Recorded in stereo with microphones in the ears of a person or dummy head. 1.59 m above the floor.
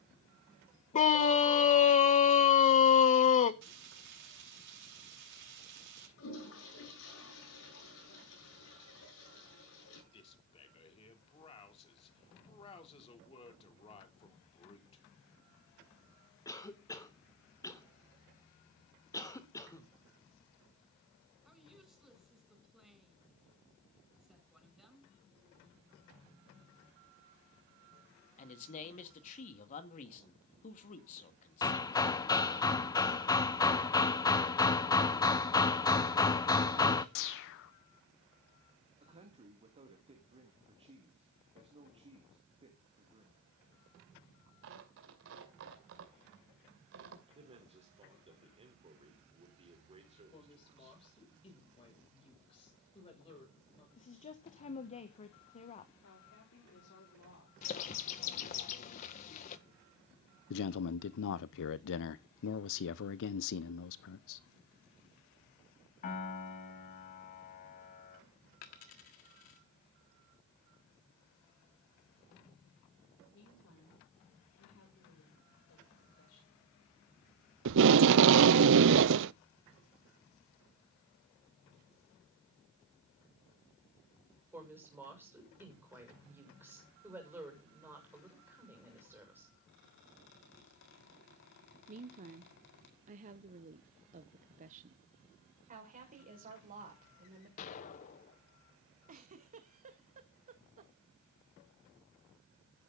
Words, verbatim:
This beggar here browses. Browses a word derived from brute. How useless is the plane? Said one of them. And its name is the tree of unreason, whose roots are concealed. A country without a fit drink for cheese has no cheese fit to drink. Pippin just thought that the inquiry would be of great service. On this Mars to inquired youths who had learned from others. This is just the time of day for it to clear up. How happy is our lot. The gentleman did not appear at dinner, nor was he ever again seen in those parts. For Miss Marston inquired Mewks, who had learned not a little cunning in his service. Meantime, I have the relief of the profession. How happy is our lot in the...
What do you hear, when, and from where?
0.9 s a scream: 40° left (ahead or behind), 1.2 m
3.6 s frying: 60° right (ahead or behind), 6 m
6.2 s a toilet flushing: 75° left (ahead or behind), 8 m
10.1 s a man speaking: 30° left (ahead or behind), 3.5 m
16.4 s a cough: 20° left (ahead or behind), 2.5 m
21.4 s a woman speaking: centre (ahead or behind), 7.5 m
28.4 s a man speaking: 40° left (ahead or behind), 1.9 m
31.6 s hammering: 20° left (ahead or behind), 0.9 m
37.1 s a whoosh: 70° left (ahead or behind), 0.8 m
39.0 s a man speaking: 30° right (ahead or behind), 2 m
44.6 s tearing paper: 60° right (ahead or behind), 2.5 m
47.3 s a man speaking: 30° right (ahead or behind), 4 m
50.3 s a woman speaking: 30° left (ahead or behind), 7.5 m
54.0 s a woman speaking: 35° left (ahead or behind), 1.3 m
56.0 s a woman speaking: 75° left (ahead or behind), 5.5 m
57.6 s a bird: 40° left (ahead or behind), 1.6 m
60.5 s a man speaking: 70° left (ahead or behind), 0.7 m
66.0 s a piano: 45° left (ahead or behind), 3.5 m
68.6 s a dropped coin: 50° left (ahead or behind), 1.5 m
73.3 s a woman speaking: 75° left (ahead or behind), 7.5 m
77.7 s tape being pulled: 65° right (ahead or behind), 0.7 m
84.5 s a woman speaking: 10° right (ahead or behind), 7 m
89.7 s a squeak: 65° left (ahead or behind), 4 m
91.9 s a woman speaking: 40° right (ahead or behind), 1.0 m
95.7 s a woman speaking: 40° right (ahead or behind), 5.5 m
97.6 s an explosion: 40° left (ahead or behind), 1.2 m
99.1 s a giggle: 40° right (ahead or behind), 1.4 m